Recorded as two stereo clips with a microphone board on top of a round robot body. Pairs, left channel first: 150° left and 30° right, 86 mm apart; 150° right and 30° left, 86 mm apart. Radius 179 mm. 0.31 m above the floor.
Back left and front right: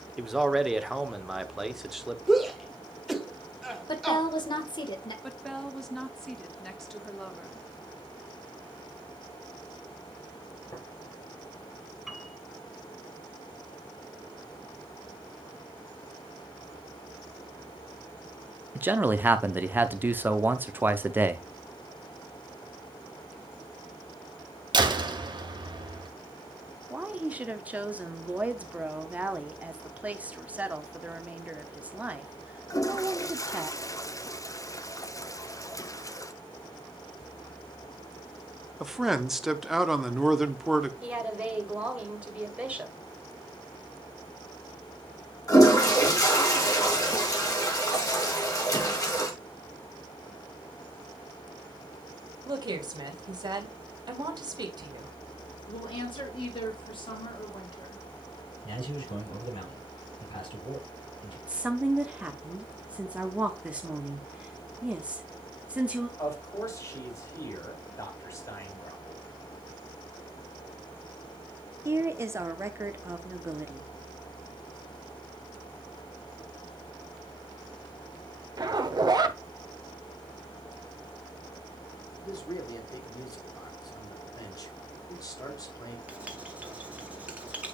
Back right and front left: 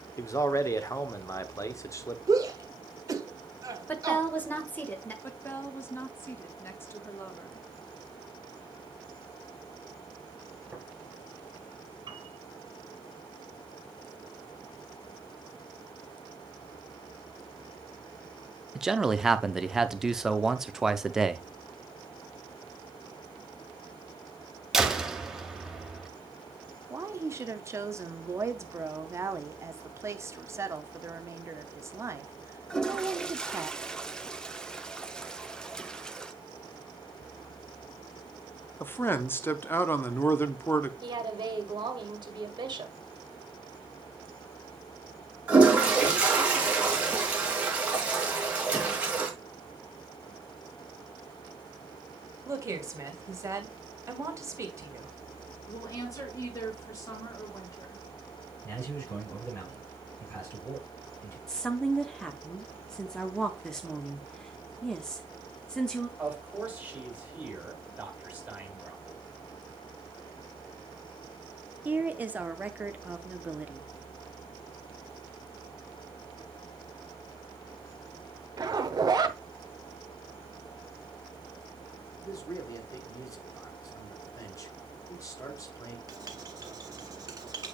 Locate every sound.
0.2 s a man speaking: 115° right, 1.2 m
2.3 s a shout: 60° left, 1.7 m
3.9 s a woman speaking: 140° left, 1.8 m
5.2 s a woman speaking: 130° right, 1.5 m
10.7 s tapping: 105° left, 3.5 m
12.1 s a piano: 60° left, 1.9 m
18.8 s a man speaking: 50° right, 0.9 m
24.7 s a door slam: 55° right, 1.4 m
26.9 s a woman speaking: 30° left, 1.2 m
32.7 s a toilet flushing: 130° left, 0.7 m
38.8 s a man speaking: 110° right, 1.1 m
41.0 s a woman speaking: 45° left, 2 m
45.5 s a toilet flushing: 105° left, 2.5 m
52.5 s a woman speaking: 20° right, 2 m
55.7 s a woman speaking: 160° left, 5 m
58.6 s a man speaking: 145° left, 6.5 m
61.5 s a woman speaking: 80° right, 1.4 m
66.2 s a man speaking: 105° left, 3 m
71.8 s a woman speaking: 20° right, 1.2 m
78.6 s a zipper: straight ahead, 1.1 m
82.2 s a man speaking: 175° left, 2.5 m
86.1 s writing: 40° left, 2 m